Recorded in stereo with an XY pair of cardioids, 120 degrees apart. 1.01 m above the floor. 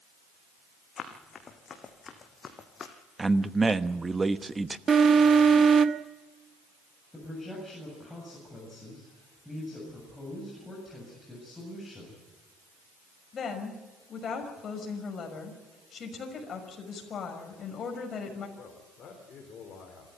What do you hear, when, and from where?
1.0 s running footsteps: 40° left, 3.5 m; by 2.9 s 35° left, 2.5 m
3.2 s a man speaking: 20° right, 1.0 m
4.9 s an alarm: 35° right, 0.9 m
7.1 s a man speaking: 10° left, 7.5 m
13.3 s a woman speaking: 45° left, 6 m
18.6 s a man speaking: 55° left, 4 m